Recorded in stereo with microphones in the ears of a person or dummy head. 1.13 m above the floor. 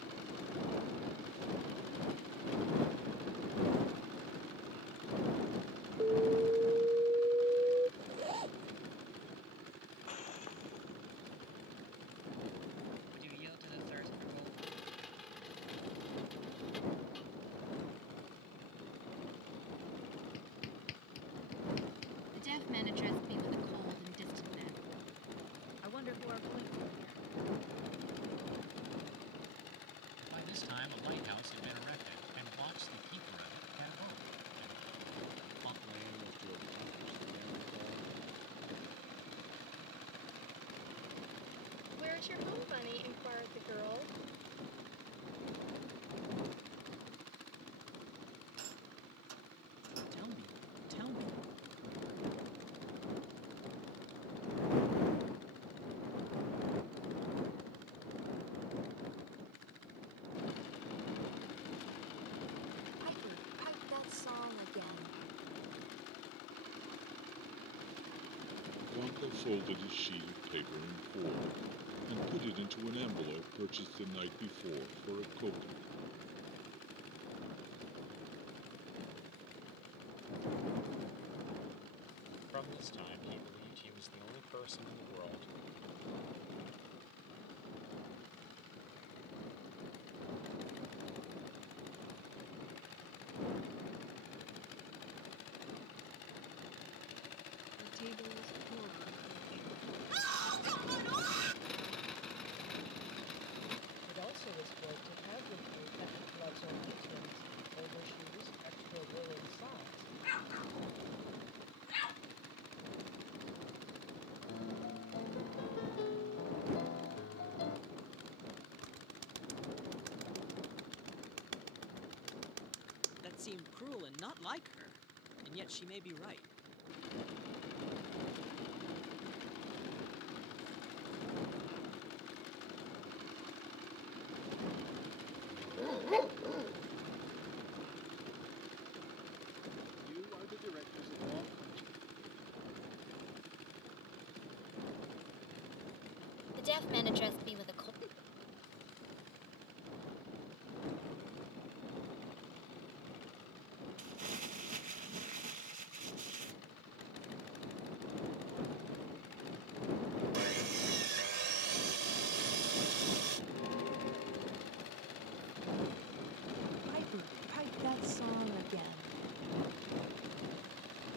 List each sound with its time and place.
6.0 s an alarm: 20° right (ahead or behind)
8.0 s a zipper: 25° right (ahead or behind)
10.0 s breaking glass: 45° left (ahead or behind)
13.1 s a man speaking: 55° right (ahead or behind)
14.6 s a rattle: centre (ahead or behind)
20.3 s hammering: 40° left (ahead or behind)
22.4 s a woman speaking: 50° right (ahead or behind)
25.8 s a woman speaking: 50° left (ahead or behind)
30.2 s a man speaking: 75° right (ahead or behind)
35.8 s a man speaking: 35° right (ahead or behind)
42.0 s a woman speaking: 50° right (ahead or behind)
48.6 s a rattle: 65° right (ahead or behind)
50.1 s a man speaking: 60° right (ahead or behind)
63.0 s a woman speaking: 65° right (ahead or behind)
68.9 s a man speaking: 35° right (ahead or behind)
82.5 s a man speaking: 40° left (ahead or behind)
97.8 s a woman speaking: 55° left (ahead or behind)
100.1 s a scream: 70° right (ahead or behind)
101.6 s a rattle: centre (ahead or behind)
104.1 s a woman speaking: 30° left (ahead or behind)
110.2 s an explosion: 35° left (ahead or behind)
114.5 s a piano: 60° left (ahead or behind)
118.8 s a clap: 55° right (ahead or behind)
123.2 s a man speaking: centre (ahead or behind)
135.3 s a dog barking: centre (ahead or behind)
140.0 s a man speaking: 5° right (ahead or behind)
146.6 s a woman speaking: 25° left (ahead or behind)
148.0 s a giggle: 30° left (ahead or behind)
154.0 s crumpling: 35° right (ahead or behind)
160.3 s sawing: 50° right (ahead or behind)
163.5 s a bell: 85° left
166.9 s a woman speaking: 55° right (ahead or behind)